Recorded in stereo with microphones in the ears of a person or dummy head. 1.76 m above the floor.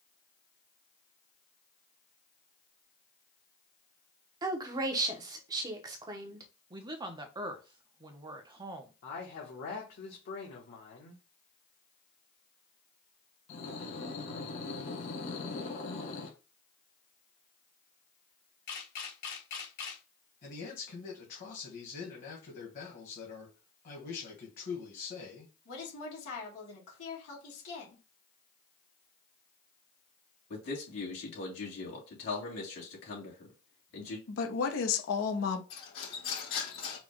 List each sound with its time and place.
4.4 s a woman speaking: 25° right (ahead or behind), 0.9 m
6.7 s a woman speaking: 25° right (ahead or behind), 0.7 m
9.0 s a man speaking: 60° left (ahead or behind), 1.1 m
13.5 s breathing: 45° left (ahead or behind), 1.9 m
18.7 s a camera shutter: 45° left (ahead or behind), 1.8 m
20.4 s a man speaking: 50° left (ahead or behind), 1.5 m
25.6 s a woman speaking: 75° left (ahead or behind), 3 m
30.5 s a man speaking: 70° left (ahead or behind), 3.5 m
34.3 s a woman speaking: 80° left, 1.0 m
35.7 s cutlery clinking: 65° left (ahead or behind), 2.5 m